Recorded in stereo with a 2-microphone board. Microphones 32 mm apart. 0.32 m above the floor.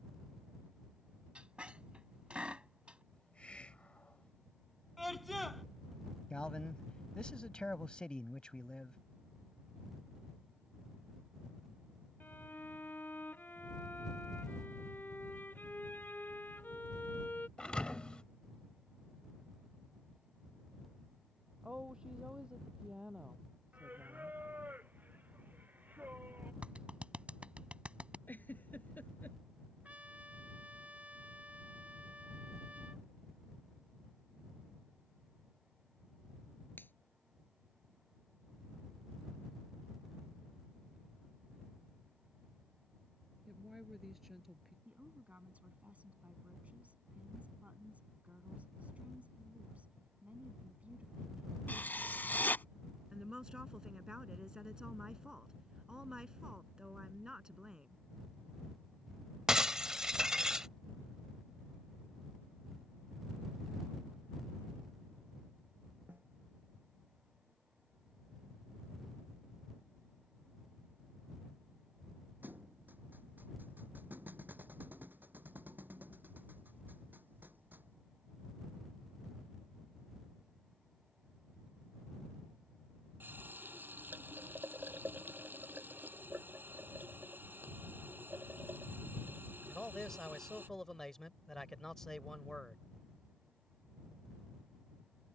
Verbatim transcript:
Galvin, this is a terrible city in which we live. Oh, she's always at the piano, said Dad. Why were these gentle people? The overgarments were fastened by brooches, pins, buttons, girdles, strings, and loops, many of them beautiful. And the most awful thing about it is that it's all my fault. All my fault, though I'm not to blame. At all this, I was so full of amazement that I could not say one word.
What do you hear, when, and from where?
1.4 s a squeak: 35° right (ahead or behind)
3.1 s a hiss: 40° left (ahead or behind)
5.0 s a scream: centre (ahead or behind)
6.3 s a man speaking: 25° left (ahead or behind)
12.2 s a violin: 60° left (ahead or behind)
17.6 s a thud: 30° left (ahead or behind)
21.6 s a woman speaking: 30° right (ahead or behind)
23.7 s singing: 65° right (ahead or behind)
26.6 s a clap: 35° right (ahead or behind)
28.3 s a giggle: 65° left (ahead or behind)
29.8 s a trumpet: 45° right (ahead or behind)
36.8 s a finger snap: 80° left
43.5 s a woman speaking: 10° right (ahead or behind)
44.9 s a woman speaking: 40° right (ahead or behind)
51.7 s writing: 70° left (ahead or behind)
53.1 s a woman speaking: 25° right (ahead or behind)
59.5 s breaking glass: 20° right (ahead or behind)
66.1 s a snare drum: 75° right (ahead or behind)
72.4 s a thud: 70° right (ahead or behind)
83.2 s a running tap: 80° right
89.7 s a man speaking: 15° left (ahead or behind)